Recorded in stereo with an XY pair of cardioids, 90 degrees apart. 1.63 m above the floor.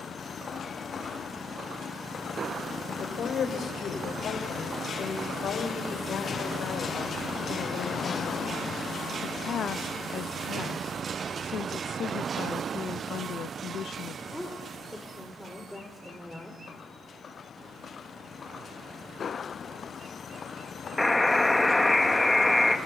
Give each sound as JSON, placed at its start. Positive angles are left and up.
{"t": 2.9, "sound": "a woman speaking", "azimuth_deg": 65, "distance_m": 7.5}
{"t": 9.2, "sound": "a woman speaking", "azimuth_deg": 65, "distance_m": 0.5}
{"t": 14.3, "sound": "a woman speaking", "azimuth_deg": 5, "distance_m": 5.0}
{"t": 21.0, "sound": "a buzzer", "azimuth_deg": 15, "distance_m": 1.8}